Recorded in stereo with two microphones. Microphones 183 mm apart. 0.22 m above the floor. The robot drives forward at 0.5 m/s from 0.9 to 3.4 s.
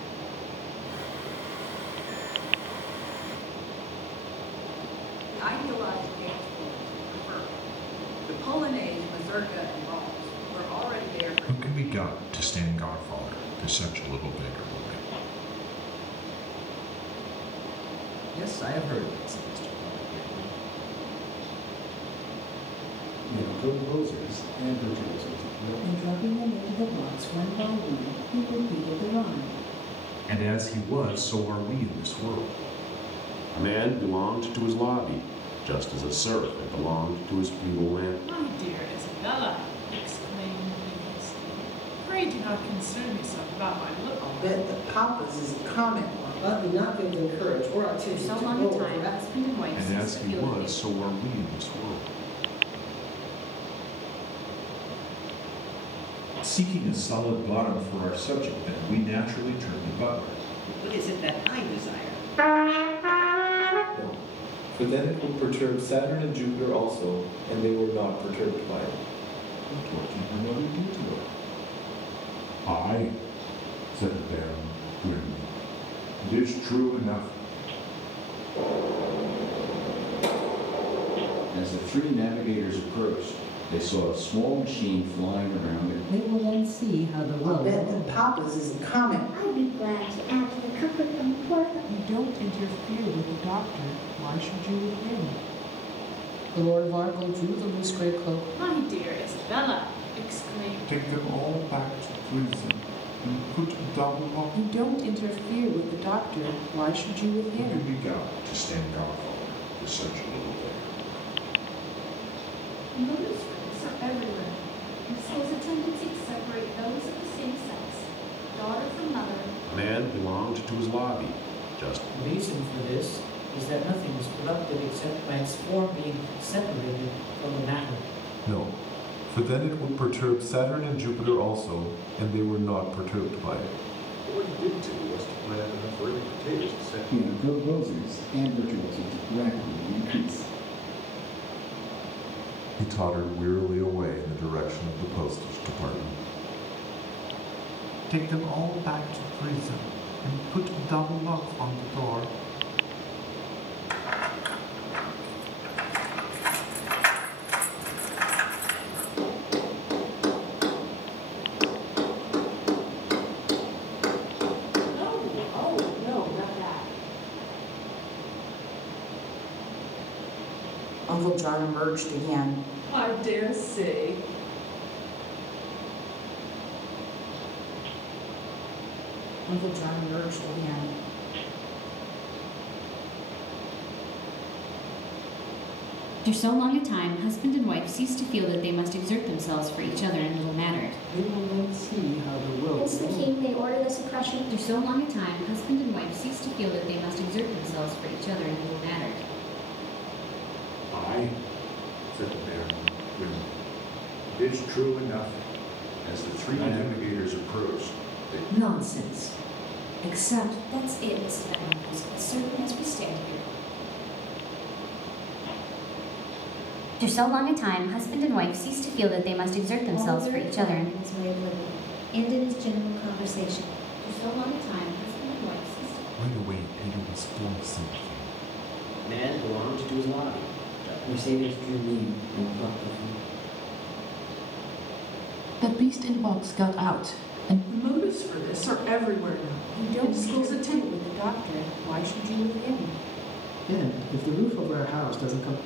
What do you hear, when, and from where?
5.3 s a woman speaking: 15° right (ahead or behind), 2 m
11.5 s a man speaking: 5° right (ahead or behind), 1.0 m
18.4 s a man speaking: 5° left (ahead or behind), 1.0 m
23.3 s a man speaking: 30° left (ahead or behind), 1.9 m
25.8 s a woman speaking: 45° left (ahead or behind), 2 m
30.3 s a man speaking: 10° left (ahead or behind), 1.8 m
33.5 s a man speaking: 20° left (ahead or behind), 1.1 m
38.2 s a woman speaking: 30° right (ahead or behind), 1.5 m
44.2 s a woman speaking: 5° right (ahead or behind), 2.5 m
46.4 s a man speaking: 35° left (ahead or behind), 3 m
48.1 s a woman speaking: 15° right (ahead or behind), 2.0 m
49.8 s a man speaking: 20° left (ahead or behind), 1.0 m
56.4 s a man speaking: 50° left (ahead or behind), 3 m
60.7 s a man speaking: 50° left (ahead or behind), 2.5 m
62.4 s a trumpet: 5° left (ahead or behind), 2 m
63.9 s a man speaking: 35° left (ahead or behind), 3.5 m
69.7 s a man speaking: 55° left (ahead or behind), 2 m
72.7 s a man speaking: 30° left (ahead or behind), 1.8 m
78.5 s a gunshot: 40° left (ahead or behind), 1.1 m
81.5 s a man speaking: 40° left (ahead or behind), 2 m
86.1 s a man speaking: 30° right (ahead or behind), 1.1 m
87.4 s a woman speaking: 20° left (ahead or behind), 3.5 m
89.3 s a woman speaking: 20° left (ahead or behind), 2 m
91.9 s a woman speaking: 20° right (ahead or behind), 1.1 m
96.5 s a woman speaking: 20° right (ahead or behind), 1.0 m
98.6 s a woman speaking: 5° right (ahead or behind), 1.7 m
100.9 s a man speaking: 35° left (ahead or behind), 1.3 m
104.5 s a woman speaking: 30° right (ahead or behind), 1.5 m
107.6 s a man speaking: 25° left (ahead or behind), 3.5 m
112.9 s a woman speaking: 5° left (ahead or behind), 1.2 m
119.7 s a man speaking: centre (ahead or behind), 1.2 m
122.1 s a man speaking: 30° left (ahead or behind), 2.5 m
128.5 s a man speaking: 25° right (ahead or behind), 1.3 m
134.3 s a man speaking: 5° left (ahead or behind), 2.5 m
137.1 s a man speaking: 50° left (ahead or behind), 1.6 m
142.8 s a man speaking: 20° right (ahead or behind), 1.4 m
148.1 s a man speaking: 35° right (ahead or behind), 1.1 m
153.9 s keys jangling: 10° right (ahead or behind), 0.7 m
159.2 s a thud: 15° right (ahead or behind), 1.2 m
164.9 s a woman speaking: 20° left (ahead or behind), 3 m
171.1 s a woman speaking: 15° right (ahead or behind), 1.3 m
172.9 s a woman speaking: 40° left (ahead or behind), 3 m
179.5 s a woman speaking: 55° left (ahead or behind), 3 m
186.2 s a woman speaking: 40° left (ahead or behind), 1.2 m
191.1 s a man speaking: 20° left (ahead or behind), 1.1 m
192.8 s a woman speaking: 30° right (ahead or behind), 2.5 m
194.5 s a woman speaking: 55° left (ahead or behind), 2.5 m
200.9 s a man speaking: 10° left (ahead or behind), 2.5 m
206.1 s a man speaking: 15° left (ahead or behind), 1.9 m
208.5 s a woman speaking: 35° left (ahead or behind), 2.5 m
210.7 s a woman speaking: 25° left (ahead or behind), 2 m
217.0 s a woman speaking: 15° right (ahead or behind), 1.0 m
219.9 s a woman speaking: 25° left (ahead or behind), 1.5 m
224.0 s a woman speaking: 30° left (ahead or behind), 4 m
226.2 s a man speaking: 35° right (ahead or behind), 1.2 m
229.0 s a man speaking: 40° left (ahead or behind), 2.5 m
231.1 s a man speaking: 35° left (ahead or behind), 3 m
235.6 s a woman speaking: 25° right (ahead or behind), 1.1 m
237.7 s a woman speaking: 15° left (ahead or behind), 2 m
239.8 s a woman speaking: 15° right (ahead or behind), 1.4 m
243.7 s a man speaking: 30° left (ahead or behind), 1.4 m